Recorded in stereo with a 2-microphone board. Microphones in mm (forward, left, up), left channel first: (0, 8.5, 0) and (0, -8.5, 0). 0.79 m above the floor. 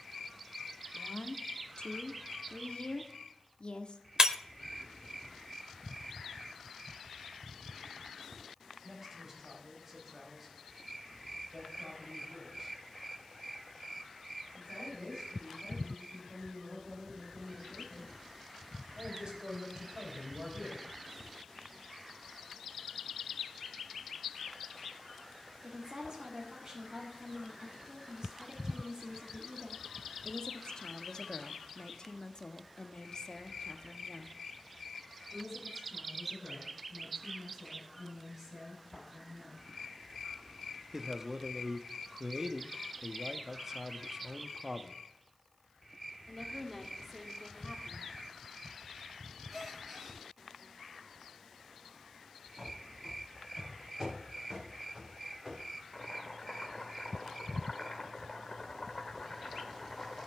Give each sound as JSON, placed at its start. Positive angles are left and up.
{"t": 0.9, "sound": "a woman speaking", "side_deg": 65, "distance_m": 1.3}
{"t": 4.2, "sound": "breaking glass", "side_deg": -40, "distance_m": 0.6}
{"t": 8.8, "sound": "a man speaking", "side_deg": -25, "distance_m": 4.0}
{"t": 14.5, "sound": "a woman speaking", "side_deg": -40, "distance_m": 5.0}
{"t": 18.9, "sound": "a man speaking", "side_deg": -50, "distance_m": 4.0}
{"t": 25.6, "sound": "a woman speaking", "side_deg": -45, "distance_m": 1.8}
{"t": 30.2, "sound": "a woman speaking", "side_deg": 40, "distance_m": 1.0}
{"t": 35.3, "sound": "a woman speaking", "side_deg": -15, "distance_m": 8.0}
{"t": 40.9, "sound": "a man speaking", "side_deg": -25, "distance_m": 0.8}
{"t": 46.3, "sound": "a woman speaking", "side_deg": 5, "distance_m": 1.9}
{"t": 49.5, "sound": "a gasp", "side_deg": -20, "distance_m": 4.0}
{"t": 52.6, "sound": "running footsteps", "side_deg": -30, "distance_m": 8.5}
{"t": 55.9, "sound": "chopping", "side_deg": 40, "distance_m": 1.4}